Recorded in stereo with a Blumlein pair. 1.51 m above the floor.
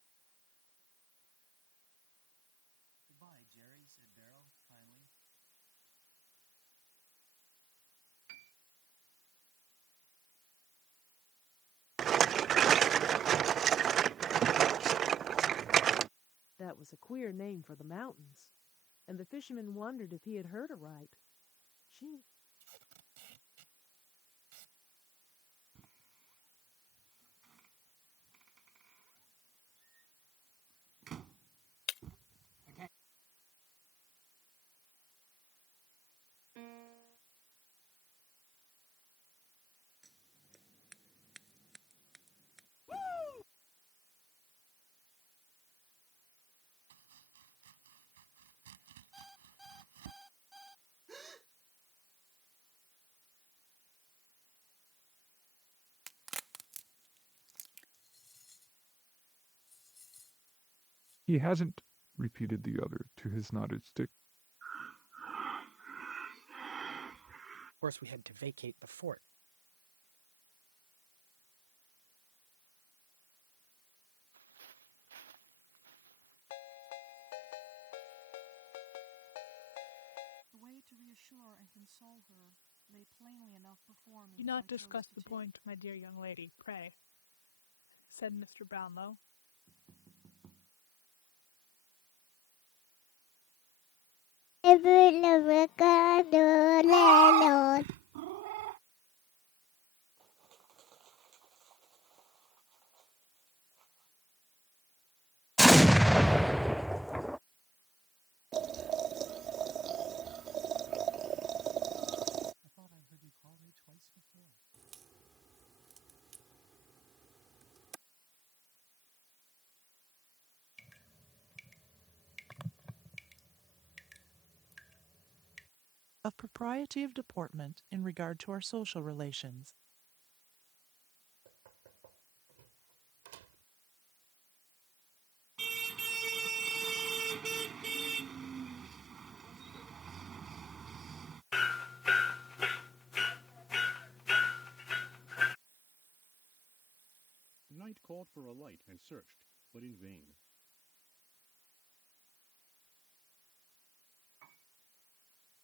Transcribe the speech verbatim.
Goodbye, Jerry, said Darrell kindly. That was a queer name for the mountains, and the fisherman wondered if he had heard aright. She... He hasn't, repeated the other to his knotted stick. Of course, we had to vacate the fort. The way to reassure and console her lay plainly enough before me. Do not discuss the point, my dear young lady, pray, said Mister Brownlow. Of propriety of deportment in regard to our social relations. The knight called for a light and searched, but in vain.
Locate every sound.
3.1 s a man speaking: 55° right
8.3 s a piano: 50° right
12.0 s a rattle: 25° right
16.6 s a woman speaking: 25° left
22.6 s tape being pulled: 45° right
25.8 s a door slam: 25° right
31.9 s breaking glass: 35° left
36.6 s a piano: 40° right
40.0 s scissors: 5° right
42.9 s a shout: 15° left
46.9 s chopping: 60° right
49.1 s an alarm clock: straight ahead
51.1 s a gasp: 10° right
56.1 s a crack: 15° right
57.9 s cutlery clinking: 10° left
61.3 s a man speaking: 5° right
64.6 s breathing: 15° right
67.8 s a man speaking: 70° right
74.3 s footsteps: 65° right
76.5 s a ringtone: 50° left
80.5 s a woman speaking: 30° right
84.4 s a woman speaking: 65° left
89.7 s knocking: 20° right
94.6 s singing: 35° left
96.8 s a cat meowing: 50° right
100.2 s crushing: 30° right
105.6 s an explosion: straight ahead
108.5 s boiling: 25° right
112.6 s a man speaking: 40° right
114.7 s a crack: 20° right
120.8 s dripping: straight ahead
126.2 s a woman speaking: 30° right
131.4 s knocking: 55° right
135.6 s a car horn: 20° right
141.5 s hammering: 15° left
145.7 s a running tap: 70° right
147.7 s a man speaking: 10° right
154.4 s a piano: 45° right